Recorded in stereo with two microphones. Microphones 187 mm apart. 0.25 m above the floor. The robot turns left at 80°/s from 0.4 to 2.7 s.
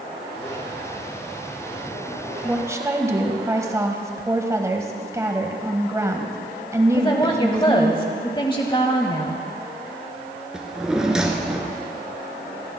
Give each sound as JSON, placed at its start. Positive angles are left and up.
{"t": 2.4, "sound": "a woman speaking", "side_deg": -5, "distance_m": 1.5}
{"t": 6.9, "sound": "a woman speaking", "side_deg": 25, "distance_m": 1.1}
{"t": 10.5, "sound": "a drawer", "side_deg": -5, "distance_m": 1.7}